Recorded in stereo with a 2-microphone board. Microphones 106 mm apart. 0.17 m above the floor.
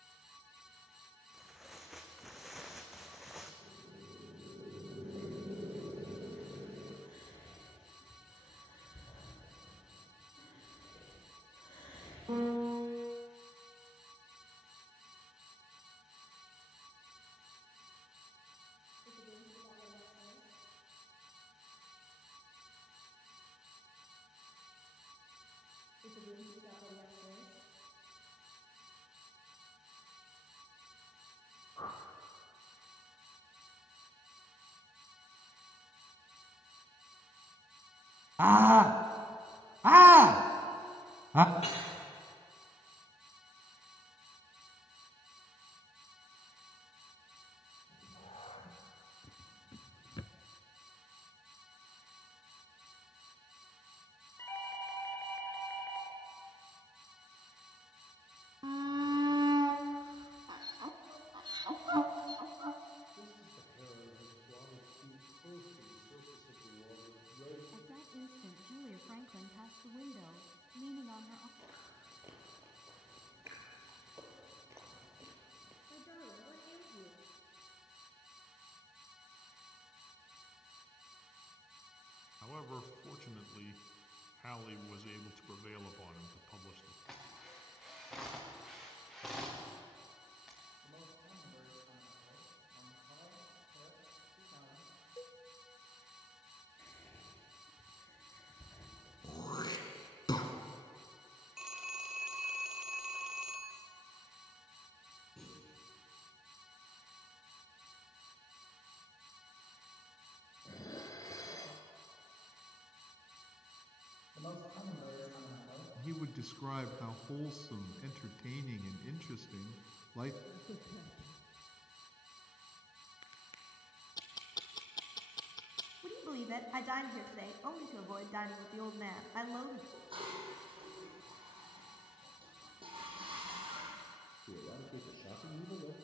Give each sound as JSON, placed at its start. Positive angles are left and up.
{"t": 1.3, "sound": "tearing paper", "side_deg": 0, "distance_m": 2.5}
{"t": 3.6, "sound": "boiling", "side_deg": -70, "distance_m": 6.0}
{"t": 7.0, "sound": "whispering", "side_deg": 45, "distance_m": 9.5}
{"t": 12.3, "sound": "a piano", "side_deg": -50, "distance_m": 6.5}
{"t": 19.1, "sound": "a woman speaking", "side_deg": 40, "distance_m": 4.5}
{"t": 26.0, "sound": "a woman speaking", "side_deg": -20, "distance_m": 3.0}
{"t": 31.8, "sound": "a whoosh", "side_deg": 40, "distance_m": 4.0}
{"t": 38.4, "sound": "a scream", "side_deg": -20, "distance_m": 1.1}
{"t": 41.5, "sound": "dripping", "side_deg": 85, "distance_m": 9.5}
{"t": 47.9, "sound": "a cat meowing", "side_deg": 75, "distance_m": 3.0}
{"t": 49.2, "sound": "a drawer", "side_deg": 50, "distance_m": 0.5}
{"t": 54.4, "sound": "a doorbell", "side_deg": 25, "distance_m": 3.5}
{"t": 58.6, "sound": "a shout", "side_deg": -45, "distance_m": 1.4}
{"t": 63.2, "sound": "a man speaking", "side_deg": 40, "distance_m": 6.0}
{"t": 67.7, "sound": "a woman speaking", "side_deg": -15, "distance_m": 1.0}
{"t": 71.6, "sound": "chewing", "side_deg": -25, "distance_m": 4.0}
{"t": 75.9, "sound": "a woman speaking", "side_deg": 30, "distance_m": 2.0}
{"t": 82.4, "sound": "a man speaking", "side_deg": 5, "distance_m": 1.1}
{"t": 87.0, "sound": "a drill", "side_deg": 0, "distance_m": 7.5}
{"t": 90.8, "sound": "a man speaking", "side_deg": -80, "distance_m": 7.0}
{"t": 95.2, "sound": "a cowbell", "side_deg": 30, "distance_m": 1.3}
{"t": 96.8, "sound": "whispering", "side_deg": 20, "distance_m": 3.0}
{"t": 99.2, "sound": "throat clearing", "side_deg": 45, "distance_m": 2.0}
{"t": 101.6, "sound": "a phone ringing", "side_deg": -5, "distance_m": 2.0}
{"t": 105.4, "sound": "a clunk", "side_deg": 5, "distance_m": 6.0}
{"t": 110.7, "sound": "dishes clattering", "side_deg": 35, "distance_m": 1.8}
{"t": 114.3, "sound": "a man speaking", "side_deg": 55, "distance_m": 8.5}
{"t": 116.0, "sound": "a man speaking", "side_deg": -5, "distance_m": 1.0}
{"t": 120.5, "sound": "a crack", "side_deg": 60, "distance_m": 1.4}
{"t": 124.2, "sound": "ticking", "side_deg": 40, "distance_m": 1.3}
{"t": 126.0, "sound": "a woman speaking", "side_deg": -20, "distance_m": 1.4}
{"t": 129.9, "sound": "dishes clattering", "side_deg": -55, "distance_m": 5.0}
{"t": 134.4, "sound": "a man speaking", "side_deg": 50, "distance_m": 2.5}